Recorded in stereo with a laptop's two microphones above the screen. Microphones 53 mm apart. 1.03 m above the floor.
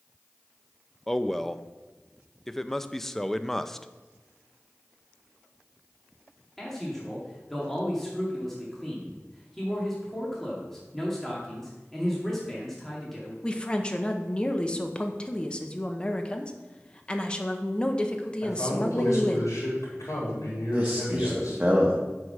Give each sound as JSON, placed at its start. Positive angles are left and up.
{"t": 1.1, "sound": "a man speaking", "side_deg": 5, "distance_m": 0.5}
{"t": 6.6, "sound": "a man speaking", "side_deg": 5, "distance_m": 2.0}
{"t": 13.4, "sound": "a woman speaking", "side_deg": 20, "distance_m": 0.9}
{"t": 18.4, "sound": "a man speaking", "side_deg": 85, "distance_m": 4.0}
{"t": 20.7, "sound": "a man speaking", "side_deg": -20, "distance_m": 0.8}